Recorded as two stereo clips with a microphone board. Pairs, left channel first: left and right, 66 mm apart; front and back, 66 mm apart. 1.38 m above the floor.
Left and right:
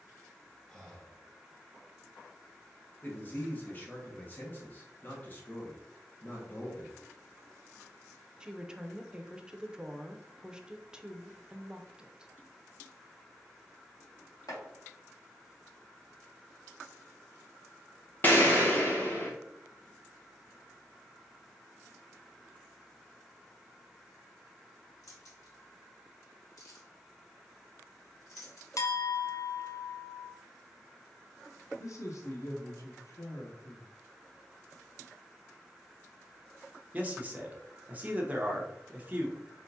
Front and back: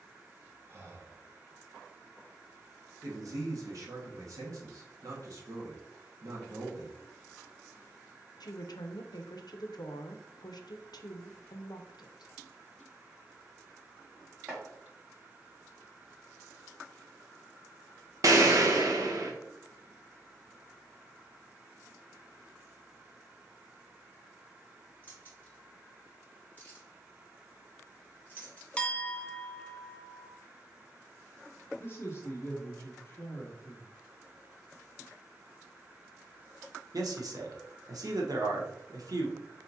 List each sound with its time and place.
0.7 s breathing: 170° left, 0.9 m
3.0 s a man speaking: 150° left, 1.4 m
8.4 s a woman speaking: 10° right, 0.5 m
14.5 s chopping: 110° left, 1.6 m
18.2 s an explosion: 150° left, 1.0 m
25.0 s keys jangling: 60° left, 1.5 m
28.8 s a clink: 70° left, 0.7 m
31.8 s a man speaking: 50° left, 0.8 m
36.9 s a man speaking: 155° right, 0.9 m